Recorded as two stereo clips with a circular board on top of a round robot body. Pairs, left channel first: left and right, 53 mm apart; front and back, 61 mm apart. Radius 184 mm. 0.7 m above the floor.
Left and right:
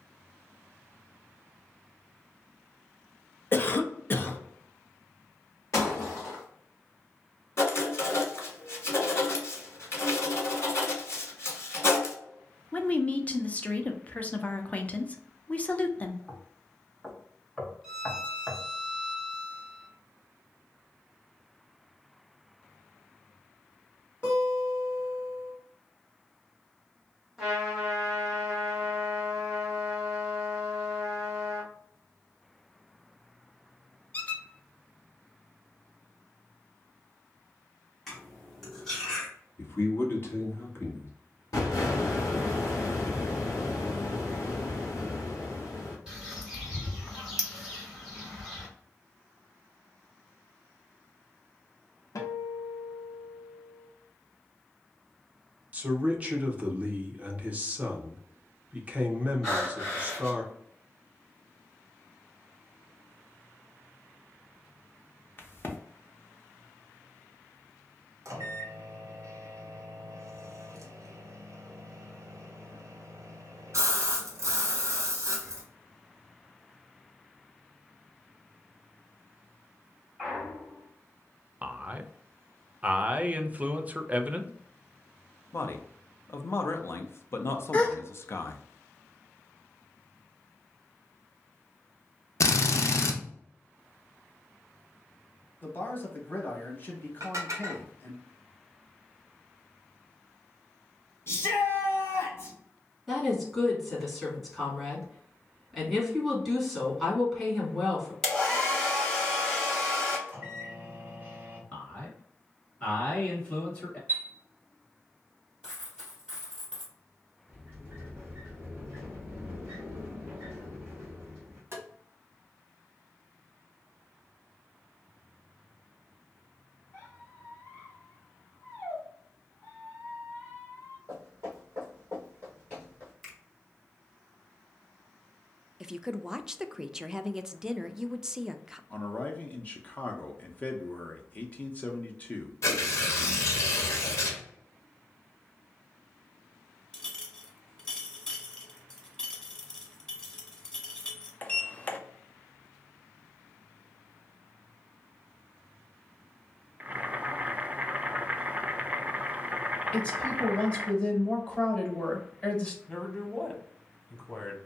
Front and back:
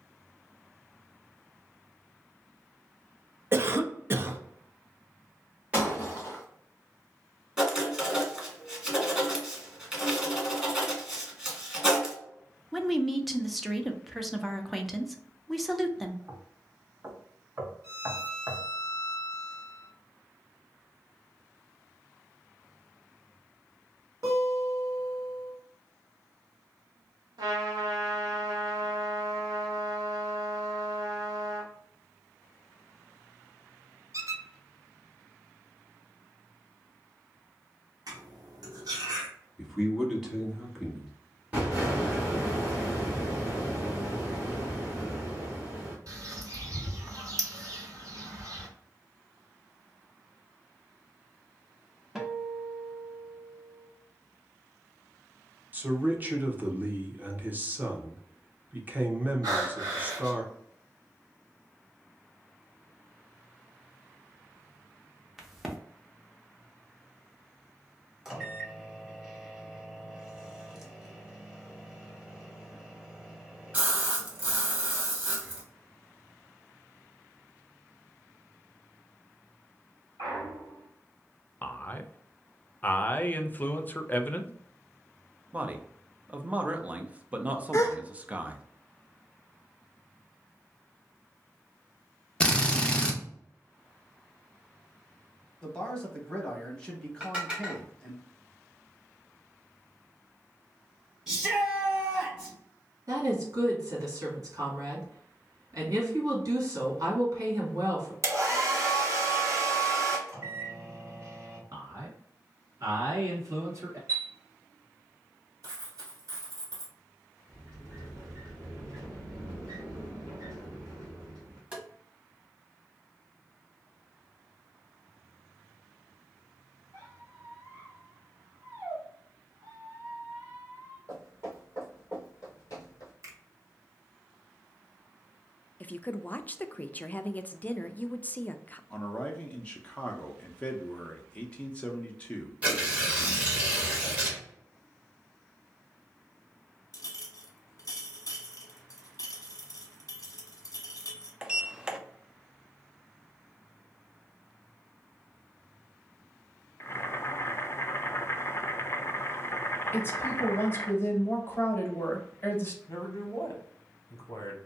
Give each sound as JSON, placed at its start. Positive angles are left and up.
{"t": 3.5, "sound": "a cough", "azimuth_deg": 135, "distance_m": 0.6}
{"t": 5.7, "sound": "breaking glass", "azimuth_deg": 110, "distance_m": 0.6}
{"t": 7.6, "sound": "writing", "azimuth_deg": 100, "distance_m": 1.7}
{"t": 12.7, "sound": "a woman speaking", "azimuth_deg": 90, "distance_m": 0.7}
{"t": 16.3, "sound": "knocking", "azimuth_deg": 170, "distance_m": 1.0}
{"t": 17.8, "sound": "a violin", "azimuth_deg": -170, "distance_m": 1.2}
{"t": 24.2, "sound": "a guitar", "azimuth_deg": 140, "distance_m": 1.0}
{"t": 27.4, "sound": "a trumpet", "azimuth_deg": -175, "distance_m": 0.8}
{"t": 34.1, "sound": "a squeak", "azimuth_deg": 150, "distance_m": 0.7}
{"t": 38.1, "sound": "cutlery clinking", "azimuth_deg": 180, "distance_m": 1.1}
{"t": 39.6, "sound": "a man speaking", "azimuth_deg": 90, "distance_m": 1.5}
{"t": 41.5, "sound": "an explosion", "azimuth_deg": 110, "distance_m": 0.9}
{"t": 46.1, "sound": "a bird", "azimuth_deg": -170, "distance_m": 1.7}
{"t": 52.1, "sound": "a guitar", "azimuth_deg": 95, "distance_m": 0.6}
{"t": 55.7, "sound": "a man speaking", "azimuth_deg": -135, "distance_m": 0.9}
{"t": 59.4, "sound": "breathing", "azimuth_deg": 175, "distance_m": 1.4}
{"t": 65.4, "sound": "a crack", "azimuth_deg": 95, "distance_m": 1.0}
{"t": 68.2, "sound": "a microwave", "azimuth_deg": -100, "distance_m": 0.8}
{"t": 73.7, "sound": "a splash", "azimuth_deg": -115, "distance_m": 1.2}
{"t": 80.2, "sound": "a clunk", "azimuth_deg": -170, "distance_m": 1.7}
{"t": 81.6, "sound": "a man speaking", "azimuth_deg": -45, "distance_m": 0.6}
{"t": 85.5, "sound": "a man speaking", "azimuth_deg": 115, "distance_m": 0.6}
{"t": 87.7, "sound": "a gasp", "azimuth_deg": 30, "distance_m": 0.8}
{"t": 92.4, "sound": "a drill", "azimuth_deg": 70, "distance_m": 0.7}
{"t": 95.6, "sound": "a man speaking", "azimuth_deg": 65, "distance_m": 1.3}
{"t": 97.2, "sound": "dishes clattering", "azimuth_deg": -110, "distance_m": 0.9}
{"t": 101.3, "sound": "a shout", "azimuth_deg": 100, "distance_m": 1.2}
{"t": 103.1, "sound": "a woman speaking", "azimuth_deg": -175, "distance_m": 1.9}
{"t": 108.2, "sound": "a hair dryer", "azimuth_deg": 170, "distance_m": 1.7}
{"t": 110.3, "sound": "a microwave", "azimuth_deg": -145, "distance_m": 1.3}
{"t": 111.7, "sound": "a man speaking", "azimuth_deg": 160, "distance_m": 1.5}
{"t": 114.1, "sound": "a chime", "azimuth_deg": -145, "distance_m": 0.9}
{"t": 115.6, "sound": "a dropped coin", "azimuth_deg": -165, "distance_m": 1.5}
{"t": 117.5, "sound": "a sliding door", "azimuth_deg": -155, "distance_m": 1.2}
{"t": 121.7, "sound": "tapping", "azimuth_deg": -115, "distance_m": 1.4}
{"t": 126.9, "sound": "a squeak", "azimuth_deg": 140, "distance_m": 0.9}
{"t": 131.1, "sound": "footsteps", "azimuth_deg": -140, "distance_m": 1.4}
{"t": 133.2, "sound": "a finger snap", "azimuth_deg": 180, "distance_m": 1.4}
{"t": 135.8, "sound": "a woman speaking", "azimuth_deg": -20, "distance_m": 0.5}
{"t": 138.9, "sound": "a man speaking", "azimuth_deg": 55, "distance_m": 0.7}
{"t": 142.6, "sound": "tearing paper", "azimuth_deg": 110, "distance_m": 1.3}
{"t": 146.9, "sound": "a clink", "azimuth_deg": 15, "distance_m": 1.0}
{"t": 151.4, "sound": "a sliding door", "azimuth_deg": 115, "distance_m": 0.6}
{"t": 156.8, "sound": "boiling", "azimuth_deg": -30, "distance_m": 0.5}
{"t": 159.9, "sound": "a woman speaking", "azimuth_deg": 30, "distance_m": 1.2}
{"t": 162.9, "sound": "a man speaking", "azimuth_deg": 20, "distance_m": 1.0}